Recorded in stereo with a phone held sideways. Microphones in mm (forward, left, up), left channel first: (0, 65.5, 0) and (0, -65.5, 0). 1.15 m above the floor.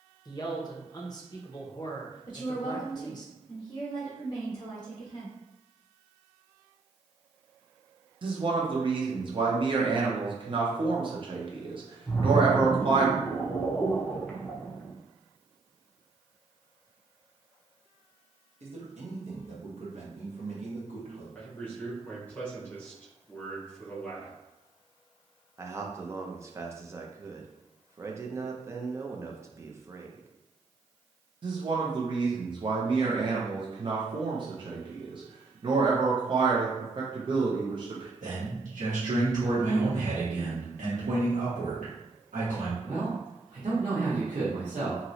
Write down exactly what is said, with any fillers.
He yelled in unspeakable horror. But you are welcome to, and here let it remain till I take it home. This is one of the reasons why mere animals cannot form such ideas, nor ever acquire. Is there anything that would prevent me from making a good husband? I have reserved my pleasantest word for the lad. I hopped along as fast as I could, for I did not then know enough to be afraid. This is one of the reasons why mere animals cannot form such ideas, nor ever acquire the perfectibility which the... Then, gesturing toward my own head again, and pointing upward, I climbed. Well, I don't know how you could myself,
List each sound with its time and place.
0.2 s a man speaking: 30° left (ahead or behind), 0.7 m
2.3 s a woman speaking: 35° left (ahead or behind), 0.7 m
8.2 s a man speaking: 40° right (ahead or behind), 0.8 m
12.1 s a splash: 10° left (ahead or behind), 0.8 m
18.6 s a man speaking: 60° right (ahead or behind), 1.1 m
21.4 s a man speaking: 15° left (ahead or behind), 0.9 m
25.6 s a man speaking: 20° right (ahead or behind), 0.5 m
31.4 s a man speaking: 40° right (ahead or behind), 0.6 m
38.2 s a man speaking: 80° right, 1.5 m
42.8 s a man speaking: 80° right, 1.2 m